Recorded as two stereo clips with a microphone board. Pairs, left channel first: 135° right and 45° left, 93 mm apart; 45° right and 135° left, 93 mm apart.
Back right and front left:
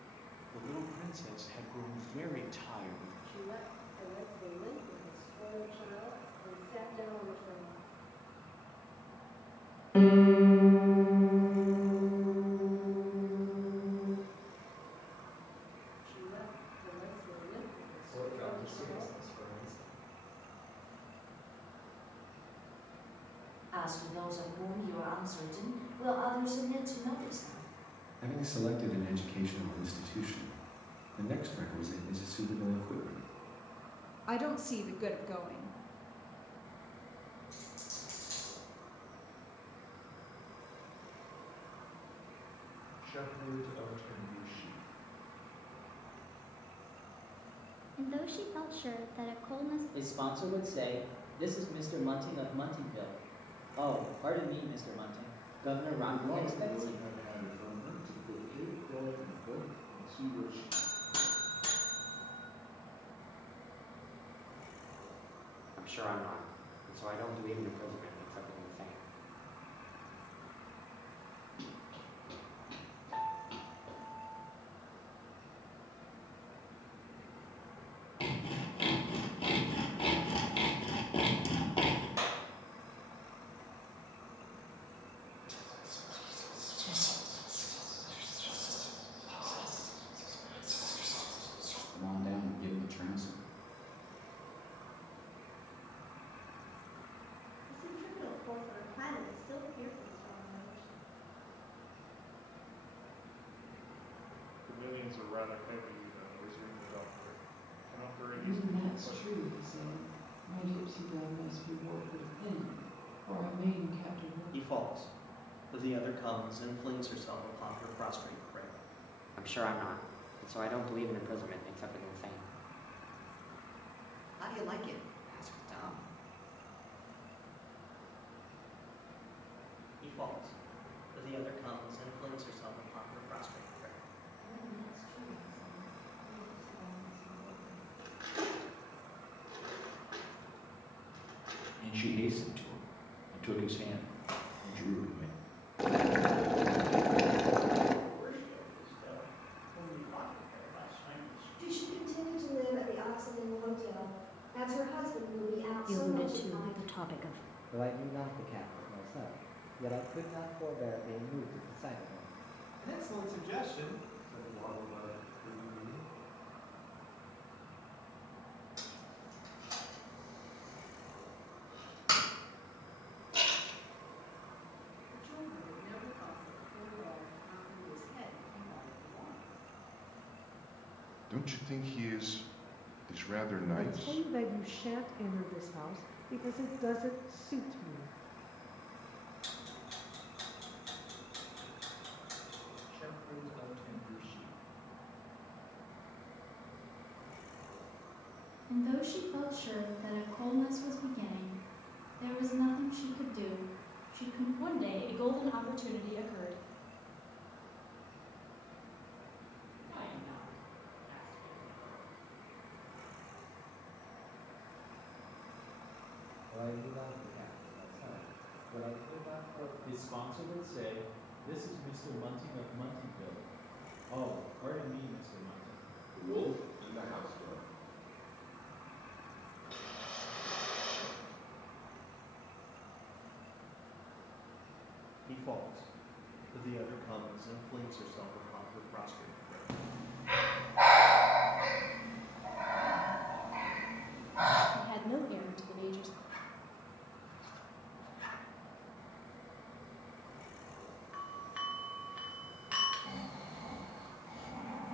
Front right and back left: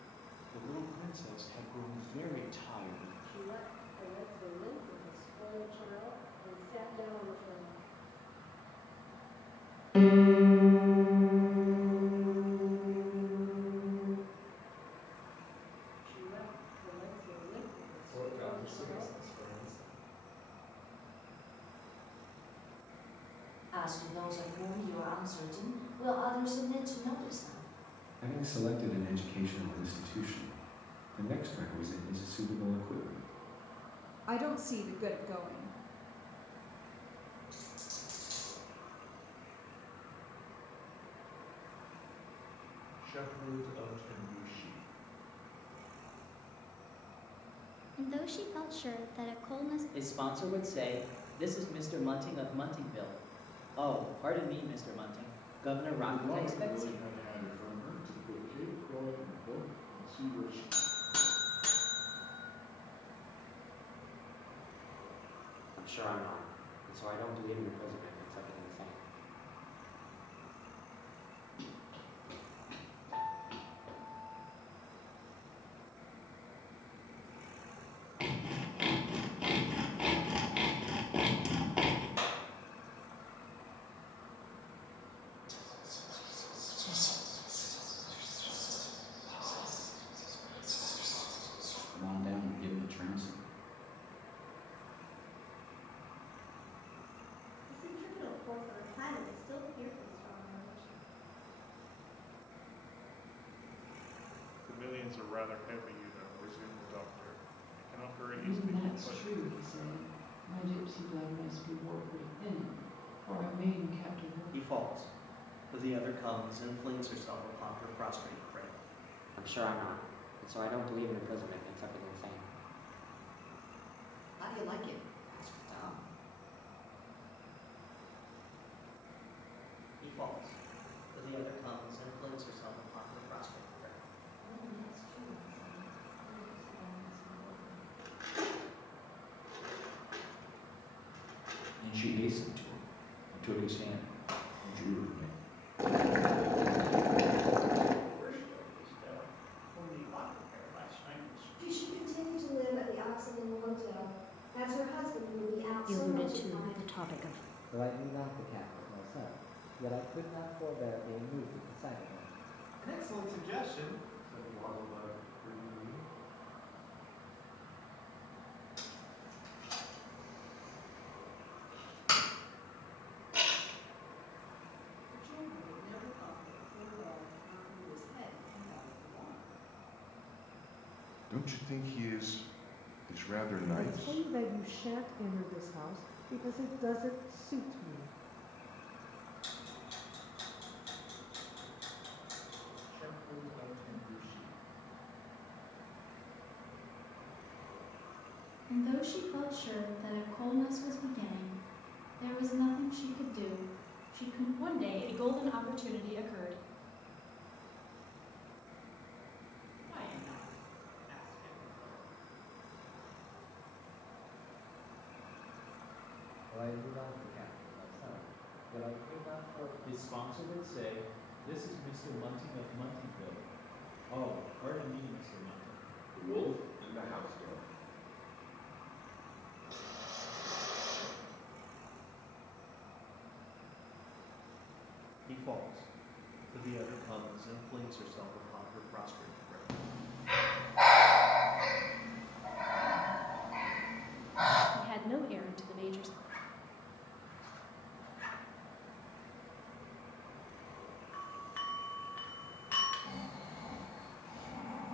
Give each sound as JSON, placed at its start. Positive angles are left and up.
{"t": 0.5, "sound": "a man speaking", "azimuth_deg": -45, "distance_m": 1.0}
{"t": 3.2, "sound": "a woman speaking", "azimuth_deg": -60, "distance_m": 3.5}
{"t": 9.9, "sound": "a piano", "azimuth_deg": -125, "distance_m": 0.8}
{"t": 16.1, "sound": "a woman speaking", "azimuth_deg": -110, "distance_m": 1.8}
{"t": 18.1, "sound": "a man speaking", "azimuth_deg": -45, "distance_m": 3.0}
{"t": 23.7, "sound": "a woman speaking", "azimuth_deg": -15, "distance_m": 1.9}
{"t": 28.2, "sound": "a man speaking", "azimuth_deg": 105, "distance_m": 1.0}
{"t": 34.3, "sound": "a woman speaking", "azimuth_deg": 145, "distance_m": 0.6}
{"t": 37.5, "sound": "a dropped coin", "azimuth_deg": -75, "distance_m": 3.0}
{"t": 43.0, "sound": "a man speaking", "azimuth_deg": -105, "distance_m": 2.5}
{"t": 48.0, "sound": "a woman speaking", "azimuth_deg": 40, "distance_m": 0.5}
{"t": 49.9, "sound": "a man speaking", "azimuth_deg": 50, "distance_m": 1.2}
{"t": 56.0, "sound": "a man speaking", "azimuth_deg": 20, "distance_m": 1.2}
{"t": 60.7, "sound": "a buzzer", "azimuth_deg": -120, "distance_m": 1.9}
{"t": 65.8, "sound": "a man speaking", "azimuth_deg": -25, "distance_m": 1.3}
{"t": 71.6, "sound": "running footsteps", "azimuth_deg": 0, "distance_m": 3.0}
{"t": 73.1, "sound": "a piano", "azimuth_deg": 125, "distance_m": 0.8}
{"t": 78.2, "sound": "sawing", "azimuth_deg": -145, "distance_m": 0.9}
{"t": 82.2, "sound": "a clap", "azimuth_deg": 85, "distance_m": 1.2}
{"t": 85.5, "sound": "whispering", "azimuth_deg": -30, "distance_m": 0.6}
{"t": 91.9, "sound": "a man speaking", "azimuth_deg": -160, "distance_m": 1.3}
{"t": 97.7, "sound": "a woman speaking", "azimuth_deg": -95, "distance_m": 3.0}
{"t": 104.7, "sound": "a man speaking", "azimuth_deg": 50, "distance_m": 0.9}
{"t": 108.3, "sound": "a woman speaking", "azimuth_deg": 35, "distance_m": 3.5}
{"t": 114.5, "sound": "a man speaking", "azimuth_deg": -165, "distance_m": 1.1}
{"t": 119.4, "sound": "a man speaking", "azimuth_deg": 145, "distance_m": 0.9}
{"t": 124.4, "sound": "a man speaking", "azimuth_deg": -45, "distance_m": 1.4}
{"t": 130.0, "sound": "a man speaking", "azimuth_deg": -35, "distance_m": 1.4}
{"t": 134.4, "sound": "a woman speaking", "azimuth_deg": -65, "distance_m": 2.5}
{"t": 138.0, "sound": "cutlery clinking", "azimuth_deg": 85, "distance_m": 0.9}
{"t": 141.8, "sound": "a man speaking", "azimuth_deg": -65, "distance_m": 1.3}
{"t": 144.3, "sound": "a crack", "azimuth_deg": -175, "distance_m": 1.8}
{"t": 145.8, "sound": "boiling", "azimuth_deg": 135, "distance_m": 0.5}
{"t": 148.0, "sound": "a man speaking", "azimuth_deg": -130, "distance_m": 2.5}
{"t": 151.6, "sound": "a woman speaking", "azimuth_deg": -35, "distance_m": 2.5}
{"t": 155.9, "sound": "a woman speaking", "azimuth_deg": -95, "distance_m": 0.5}
{"t": 157.7, "sound": "a man speaking", "azimuth_deg": -55, "distance_m": 0.6}
{"t": 162.8, "sound": "a man speaking", "azimuth_deg": -115, "distance_m": 2.0}
{"t": 168.8, "sound": "tape being pulled", "azimuth_deg": 0, "distance_m": 2.5}
{"t": 173.3, "sound": "a splash", "azimuth_deg": 65, "distance_m": 0.9}
{"t": 175.1, "sound": "a woman speaking", "azimuth_deg": -60, "distance_m": 2.5}
{"t": 181.3, "sound": "a man speaking", "azimuth_deg": -25, "distance_m": 0.7}
{"t": 183.8, "sound": "a woman speaking", "azimuth_deg": 130, "distance_m": 0.5}
{"t": 189.4, "sound": "ticking", "azimuth_deg": -45, "distance_m": 3.0}
{"t": 192.9, "sound": "a man speaking", "azimuth_deg": 120, "distance_m": 1.2}
{"t": 198.7, "sound": "a woman speaking", "azimuth_deg": -5, "distance_m": 1.7}
{"t": 204.6, "sound": "a woman speaking", "azimuth_deg": -150, "distance_m": 1.3}
{"t": 209.8, "sound": "a woman speaking", "azimuth_deg": 35, "distance_m": 3.5}
{"t": 216.5, "sound": "a man speaking", "azimuth_deg": 30, "distance_m": 3.5}
{"t": 219.8, "sound": "a man speaking", "azimuth_deg": 15, "distance_m": 1.1}
{"t": 226.2, "sound": "a man speaking", "azimuth_deg": 20, "distance_m": 2.0}
{"t": 229.6, "sound": "a whoosh", "azimuth_deg": 155, "distance_m": 0.5}
{"t": 235.3, "sound": "a man speaking", "azimuth_deg": -160, "distance_m": 0.7}
{"t": 239.7, "sound": "breathing", "azimuth_deg": 30, "distance_m": 1.1}
{"t": 244.7, "sound": "a woman speaking", "azimuth_deg": -135, "distance_m": 0.8}
{"t": 246.2, "sound": "a zipper", "azimuth_deg": -110, "distance_m": 0.9}
{"t": 251.1, "sound": "a doorbell", "azimuth_deg": -10, "distance_m": 1.0}
{"t": 253.1, "sound": "snoring", "azimuth_deg": -30, "distance_m": 2.5}